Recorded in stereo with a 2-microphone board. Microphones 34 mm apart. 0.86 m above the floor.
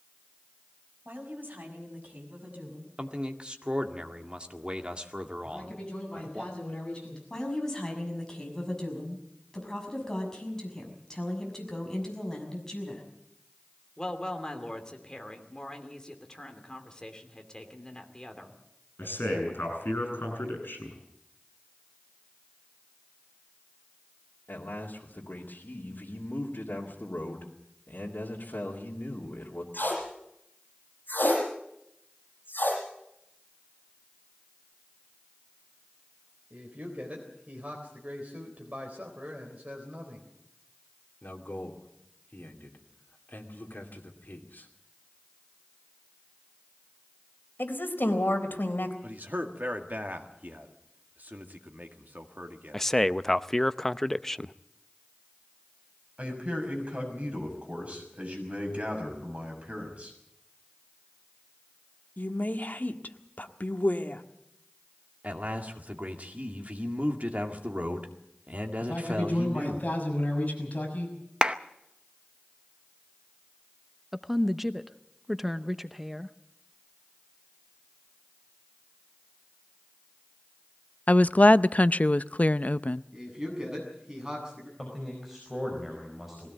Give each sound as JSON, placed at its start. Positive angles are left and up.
{"t": 1.1, "sound": "a woman speaking", "side_deg": -65, "distance_m": 5.0}
{"t": 3.0, "sound": "a man speaking", "side_deg": -30, "distance_m": 1.8}
{"t": 5.4, "sound": "a man speaking", "side_deg": 25, "distance_m": 9.0}
{"t": 7.3, "sound": "a woman speaking", "side_deg": 15, "distance_m": 6.0}
{"t": 14.0, "sound": "a woman speaking", "side_deg": 20, "distance_m": 2.5}
{"t": 19.0, "sound": "a man speaking", "side_deg": 75, "distance_m": 7.0}
{"t": 24.5, "sound": "a man speaking", "side_deg": 70, "distance_m": 2.5}
{"t": 29.7, "sound": "tape being pulled", "side_deg": 60, "distance_m": 7.0}
{"t": 36.5, "sound": "a man speaking", "side_deg": -40, "distance_m": 3.5}
{"t": 41.2, "sound": "a man speaking", "side_deg": 60, "distance_m": 3.0}
{"t": 47.6, "sound": "a woman speaking", "side_deg": 70, "distance_m": 4.0}
{"t": 49.0, "sound": "a man speaking", "side_deg": -60, "distance_m": 2.0}
{"t": 52.7, "sound": "a man speaking", "side_deg": 10, "distance_m": 0.5}
{"t": 56.2, "sound": "a man speaking", "side_deg": -40, "distance_m": 6.5}
{"t": 62.2, "sound": "a woman speaking", "side_deg": 55, "distance_m": 1.5}
{"t": 65.2, "sound": "a man speaking", "side_deg": -50, "distance_m": 2.5}
{"t": 68.8, "sound": "a man speaking", "side_deg": 45, "distance_m": 7.0}
{"t": 71.4, "sound": "a clap", "side_deg": -25, "distance_m": 0.8}
{"t": 74.1, "sound": "a woman speaking", "side_deg": -5, "distance_m": 0.8}
{"t": 81.1, "sound": "a woman speaking", "side_deg": 45, "distance_m": 0.5}
{"t": 83.1, "sound": "a man speaking", "side_deg": -20, "distance_m": 7.0}
{"t": 84.8, "sound": "a man speaking", "side_deg": -10, "distance_m": 4.5}